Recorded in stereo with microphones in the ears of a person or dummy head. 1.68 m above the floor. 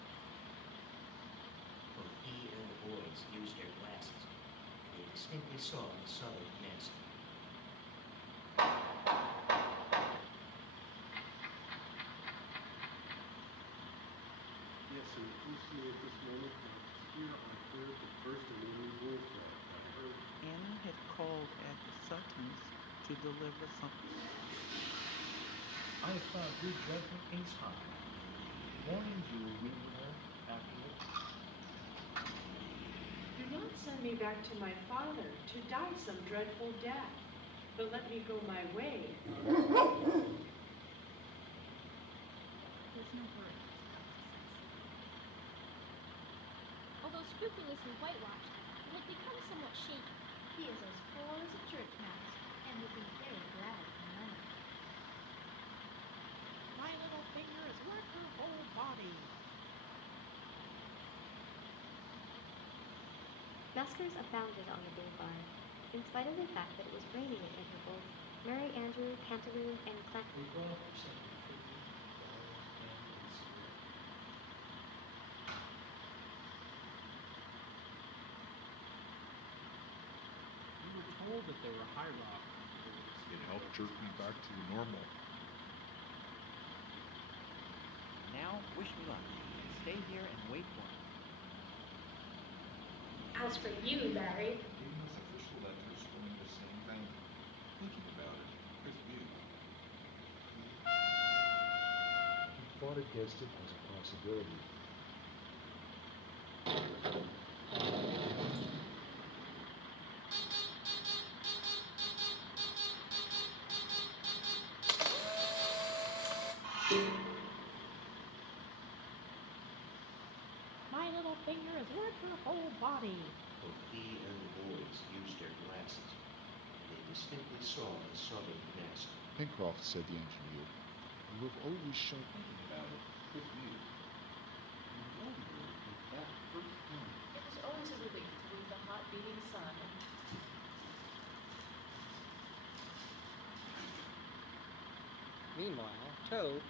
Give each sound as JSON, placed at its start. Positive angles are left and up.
{"t": 2.0, "sound": "a man speaking", "side_deg": 0, "distance_m": 5.0}
{"t": 8.6, "sound": "hammering", "side_deg": -60, "distance_m": 2.5}
{"t": 11.1, "sound": "ticking", "side_deg": -10, "distance_m": 6.0}
{"t": 14.9, "sound": "a man speaking", "side_deg": -80, "distance_m": 3.0}
{"t": 20.4, "sound": "a woman speaking", "side_deg": 50, "distance_m": 0.6}
{"t": 24.0, "sound": "a toilet flushing", "side_deg": -80, "distance_m": 8.5}
{"t": 26.0, "sound": "a man speaking", "side_deg": -40, "distance_m": 1.6}
{"t": 31.0, "sound": "a dropped coin", "side_deg": -40, "distance_m": 2.0}
{"t": 33.4, "sound": "a woman speaking", "side_deg": -10, "distance_m": 5.5}
{"t": 39.2, "sound": "a dog barking", "side_deg": -25, "distance_m": 1.5}
{"t": 42.9, "sound": "a woman speaking", "side_deg": -60, "distance_m": 0.9}
{"t": 47.0, "sound": "a woman speaking", "side_deg": -25, "distance_m": 0.6}
{"t": 50.6, "sound": "a woman speaking", "side_deg": 10, "distance_m": 1.8}
{"t": 56.8, "sound": "a woman speaking", "side_deg": -70, "distance_m": 0.7}
{"t": 63.8, "sound": "a woman speaking", "side_deg": 40, "distance_m": 0.9}
{"t": 70.3, "sound": "a man speaking", "side_deg": -80, "distance_m": 5.5}
{"t": 75.5, "sound": "a thud", "side_deg": -55, "distance_m": 4.0}
{"t": 80.8, "sound": "a man speaking", "side_deg": -60, "distance_m": 1.0}
{"t": 83.3, "sound": "a man speaking", "side_deg": 50, "distance_m": 1.0}
{"t": 88.2, "sound": "a man speaking", "side_deg": 40, "distance_m": 0.6}
{"t": 93.3, "sound": "a woman speaking", "side_deg": -5, "distance_m": 6.5}
{"t": 94.8, "sound": "a man speaking", "side_deg": -55, "distance_m": 2.5}
{"t": 97.8, "sound": "a man speaking", "side_deg": -85, "distance_m": 2.5}
{"t": 100.8, "sound": "a trumpet", "side_deg": 75, "distance_m": 0.9}
{"t": 102.6, "sound": "a man speaking", "side_deg": 20, "distance_m": 0.9}
{"t": 106.7, "sound": "a sliding door", "side_deg": -30, "distance_m": 0.8}
{"t": 110.3, "sound": "an alarm", "side_deg": -80, "distance_m": 6.5}
{"t": 114.9, "sound": "a camera shutter", "side_deg": -20, "distance_m": 1.1}
{"t": 116.6, "sound": "dishes clattering", "side_deg": -65, "distance_m": 3.0}
{"t": 120.9, "sound": "a woman speaking", "side_deg": -25, "distance_m": 0.6}
{"t": 123.6, "sound": "a man speaking", "side_deg": -40, "distance_m": 4.0}
{"t": 129.4, "sound": "a man speaking", "side_deg": -30, "distance_m": 0.6}
{"t": 132.3, "sound": "a man speaking", "side_deg": -35, "distance_m": 2.5}
{"t": 137.3, "sound": "a woman speaking", "side_deg": -20, "distance_m": 6.0}
{"t": 140.0, "sound": "a drawer", "side_deg": -75, "distance_m": 4.5}
{"t": 145.6, "sound": "a man speaking", "side_deg": 15, "distance_m": 0.6}